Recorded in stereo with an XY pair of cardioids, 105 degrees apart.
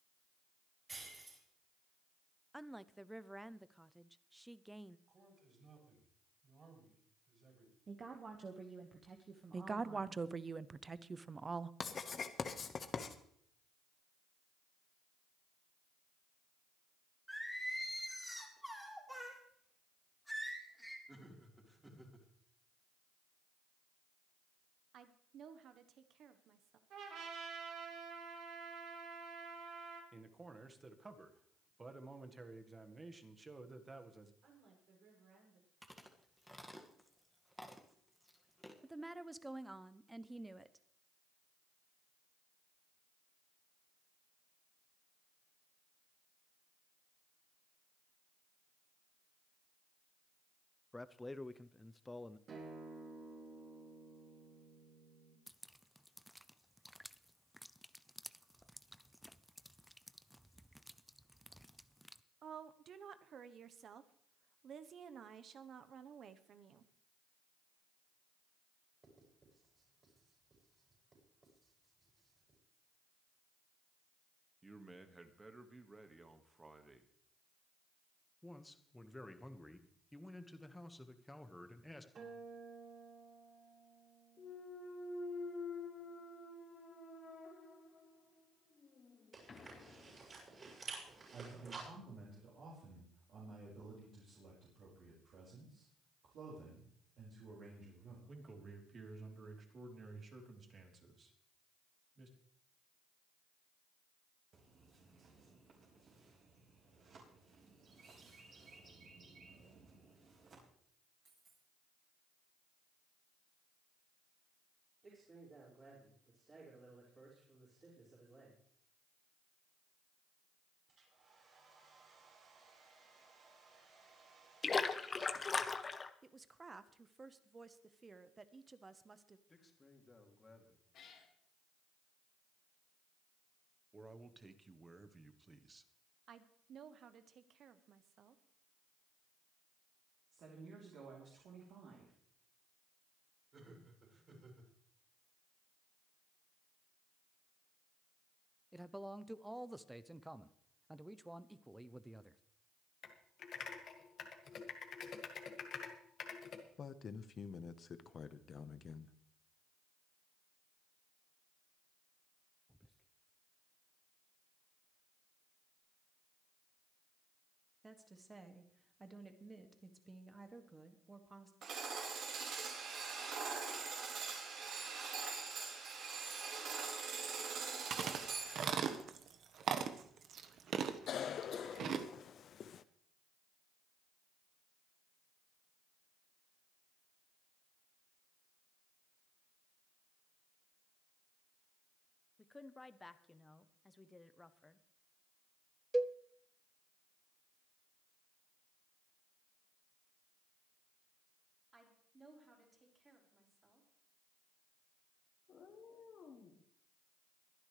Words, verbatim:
Unlike the river and the cottage, she gained. Corinth is nothing. An army is everything. May God watch over you and protect you from all. May God watch over you and protect you from all. I know how to take care of myself. In the corner stood a cupboard, but a momentary examination showed that that was as unlike the river and the... But the matter was going on, and he knew it. Perhaps later we can install an... Oh, do not hurry yourself. Lizzie and I shall not run away from you. Your men had better be ready on Friday. Once, when very hungry, he went into the house of a cowherd and asked, I've been complimented often on my ability to select appropriate presents, clothing, and to arrange a room. Winkle reappears under extraordinary circumstances. Mister Dick sprang down gladly, but staggered a little at first from the stiffness of his leg. It was Kraft who first voiced the fear that each of us must have... Dick sprang down gladly. Or I will take you wherever you please. I know how to take care of myself. Seven years ago, I was twenty-five. It had belonged to all the states in common, and to each one equally with the others. But in a few minutes it quieted down again. That's to say, I don't admit it's being either good or positive. We couldn't ride back, you know, as we did at Rufford. I know how to take care of myself. Oh.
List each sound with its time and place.
0.9 s breaking glass: 25° right, 6 m
2.5 s a woman speaking: 5° right, 0.5 m
5.1 s a man speaking: 35° right, 8 m
7.9 s a woman speaking: 35° right, 1.5 m
9.5 s a woman speaking: 25° right, 0.6 m
11.8 s writing: 40° left, 1.3 m
17.3 s singing: straight ahead, 3.5 m
21.1 s laughter: 15° right, 4 m
24.9 s a woman speaking: 65° right, 1.1 m
26.9 s a trumpet: 70° right, 3 m
30.1 s a man speaking: 25° right, 1.6 m
34.4 s a woman speaking: 70° right, 7.5 m
35.8 s chewing: straight ahead, 1.9 m
38.8 s a woman speaking: 10° right, 0.6 m
50.9 s a man speaking: 15° left, 0.7 m
52.5 s a guitar: 50° right, 6.5 m
55.5 s dripping: straight ahead, 0.5 m
62.4 s a woman speaking: 55° right, 1.0 m
69.0 s writing: 30° right, 6.5 m
74.6 s a man speaking: 15° right, 1.7 m
78.4 s a man speaking: 10° left, 1.5 m
82.2 s a guitar: 50° right, 7.5 m
84.4 s a clunk: 40° left, 1.7 m
89.3 s chewing: 35° right, 7 m
91.3 s a man speaking: 55° right, 5 m
98.3 s a man speaking: 40° right, 3.5 m
104.5 s a bird: 50° right, 5 m
111.2 s a dropped coin: 35° right, 6 m
115.0 s a man speaking: 30° right, 5.5 m
120.9 s a hair dryer: 50° right, 6 m
124.6 s a splash: 30° left, 1.0 m
126.2 s a woman speaking: 25° right, 1.0 m
129.5 s a man speaking: 25° left, 2.5 m
130.9 s a cat meowing: 70° left, 2.5 m
133.9 s a man speaking: 20° right, 1.1 m
136.3 s a woman speaking: 60° right, 1.2 m
140.3 s a woman speaking: 65° right, 3.5 m
143.5 s laughter: 40° right, 7 m
148.7 s a man speaking: 5° right, 0.6 m
153.0 s typing on a keyboard: 60° left, 2 m
156.8 s a man speaking: 50° left, 1.0 m
162.7 s whispering: 5° left, 0.8 m
167.8 s a woman speaking: 20° right, 2 m
171.6 s hammering: 65° right, 5 m
177.9 s chewing: 60° right, 1.2 m
181.1 s a cough: 60° left, 0.5 m
192.4 s a woman speaking: 20° left, 0.9 m
195.9 s a cowbell: 10° right, 0.5 m
201.7 s a woman speaking: 20° right, 5 m
205.5 s a cat meowing: 55° left, 2.5 m